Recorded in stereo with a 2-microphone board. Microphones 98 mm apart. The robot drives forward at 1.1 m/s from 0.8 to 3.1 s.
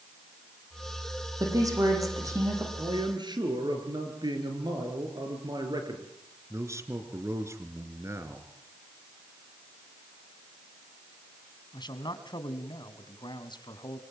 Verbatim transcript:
With these words, the team of the I am sure of not being a mile out of my reckoning. No smoke arose from them now. I shall not trouble you now with grounds for hope.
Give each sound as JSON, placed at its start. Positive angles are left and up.
{"t": 1.4, "sound": "a woman speaking", "side_deg": -35, "distance_m": 9.5}
{"t": 2.8, "sound": "a man speaking", "side_deg": -50, "distance_m": 5.0}
{"t": 6.5, "sound": "a man speaking", "side_deg": -30, "distance_m": 3.0}
{"t": 11.7, "sound": "a man speaking", "side_deg": 50, "distance_m": 2.5}